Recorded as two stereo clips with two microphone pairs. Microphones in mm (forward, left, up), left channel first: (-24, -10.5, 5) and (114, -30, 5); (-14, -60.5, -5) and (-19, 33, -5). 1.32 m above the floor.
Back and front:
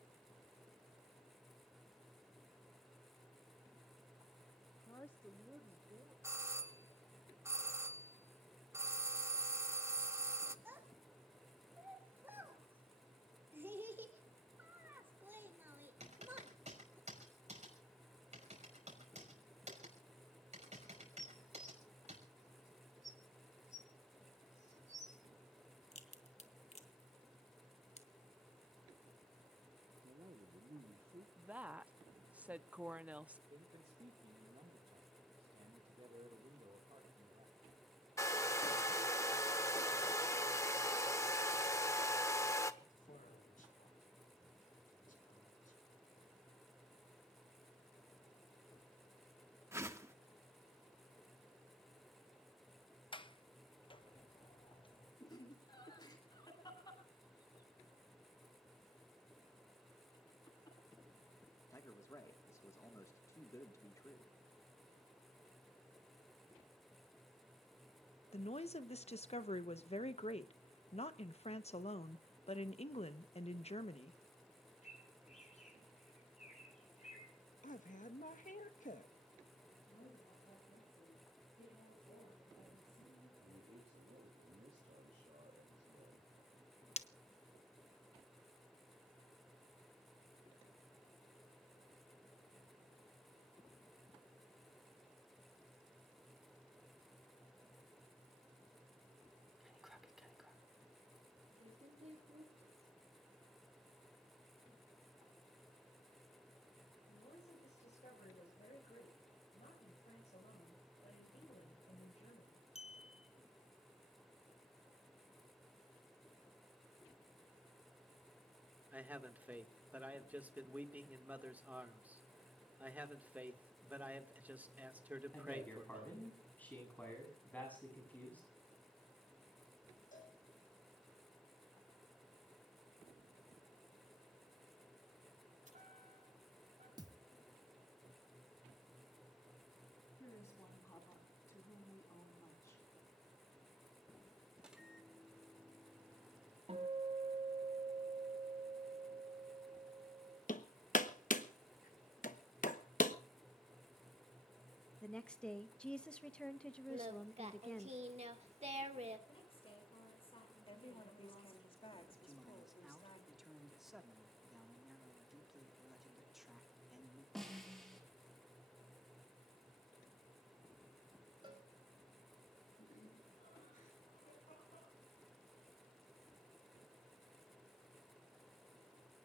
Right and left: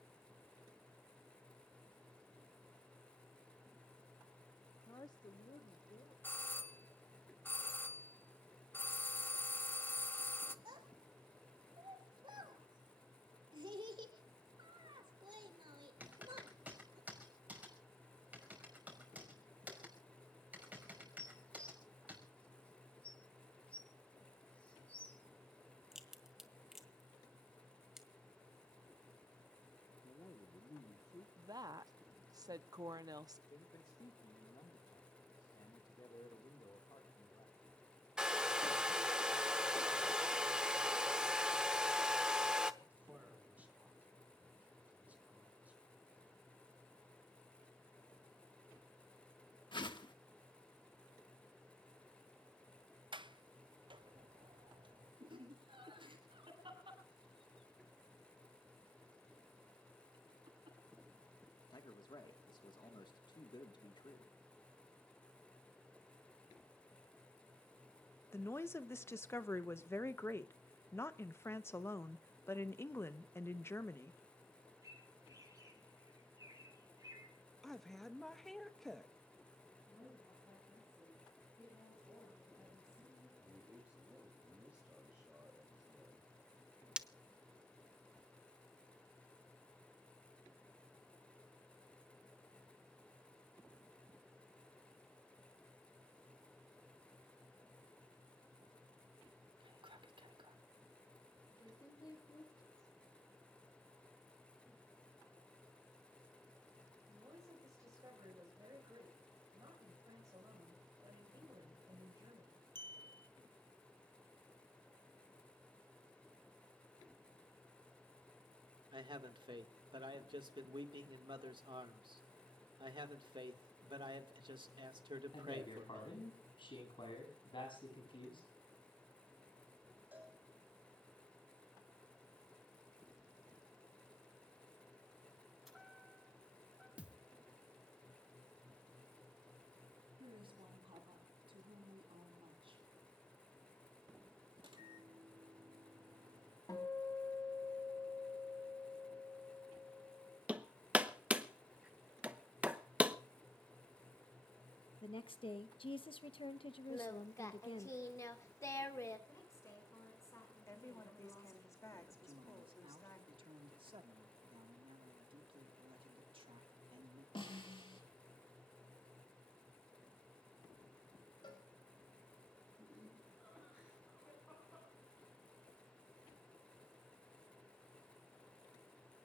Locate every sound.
4.8 s a woman speaking: 140° right, 0.8 m; by 6.1 s 65° right, 1.6 m
6.2 s a doorbell: 50° right, 1.0 m
10.7 s a child speaking: 65° left, 3.5 m
16.0 s typing on a keyboard: 20° left, 6 m
21.2 s dishes clattering: 160° right, 2 m
25.9 s a crack: 175° left, 1.8 m
30.0 s a man speaking: 45° right, 1.3 m
31.4 s a woman speaking: 65° left, 0.7 m
33.5 s a man speaking: 55° right, 1.9 m
38.2 s a hair dryer: 155° left, 1.0 m
42.8 s a man speaking: 165° left, 4 m
49.7 s a whoosh: 75° right, 1.3 m
53.1 s a sliding door: 120° left, 0.6 m
55.2 s laughter: 115° left, 10 m
61.7 s a man speaking: 120° right, 1.6 m
68.3 s a woman speaking: 150° right, 0.9 m
74.8 s a bird: 145° left, 8.5 m
77.6 s a woman speaking: 170° right, 1.2 m
79.9 s a woman speaking: 145° right, 8.5 m
83.4 s a man speaking: 20° left, 3 m
87.0 s breaking glass: 170° left, 0.8 m
99.6 s whispering: 80° left, 5 m
101.5 s a woman speaking: 45° right, 7.5 m
107.1 s a woman speaking: 145° left, 5.5 m
112.8 s a clink: 150° right, 1.4 m
118.9 s a man speaking: 70° left, 1.8 m
125.3 s a man speaking: 110° right, 8.5 m
130.1 s a cowbell: 165° left, 10 m
135.7 s a chime: 5° left, 8 m
137.0 s a thud: 25° left, 1.0 m
140.2 s a woman speaking: 105° left, 8 m
144.6 s a microwave: 75° left, 2.5 m
146.7 s a guitar: 40° right, 3.5 m
150.5 s hammering: 170° left, 1.0 m
155.0 s a woman speaking: 100° right, 0.9 m
156.9 s singing: 35° right, 1.7 m
159.3 s a woman speaking: 140° right, 7 m
160.7 s a woman speaking: 140° right, 3 m
162.2 s a man speaking: 80° left, 1.8 m
167.3 s a snare drum: 100° right, 4 m
171.4 s a cowbell: 60° right, 6 m
172.8 s laughter: 160° right, 9 m